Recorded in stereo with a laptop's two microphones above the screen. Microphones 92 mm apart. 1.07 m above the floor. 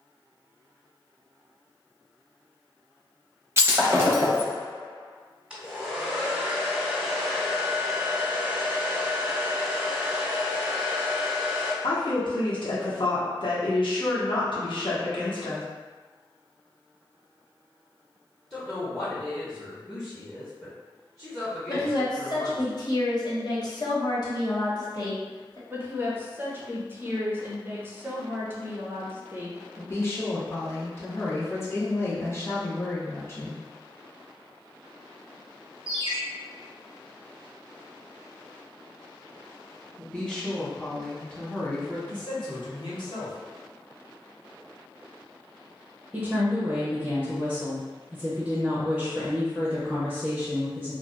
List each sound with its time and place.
3.6 s breaking glass: 30° right (ahead or behind), 0.7 m
5.5 s a hair dryer: 10° right (ahead or behind), 1.5 m
11.8 s a woman speaking: 60° left (ahead or behind), 1.1 m
18.5 s a woman speaking: centre (ahead or behind), 0.7 m
21.7 s a woman speaking: 50° left (ahead or behind), 1.3 m
25.7 s a woman speaking: 25° right (ahead or behind), 0.9 m
29.8 s a woman speaking: 30° left (ahead or behind), 1.2 m
35.9 s a ringtone: 70° right (ahead or behind), 1.1 m
40.0 s a woman speaking: 10° left (ahead or behind), 1.0 m
42.1 s a man speaking: 60° left (ahead or behind), 1.3 m
46.1 s a woman speaking: 10° right (ahead or behind), 0.6 m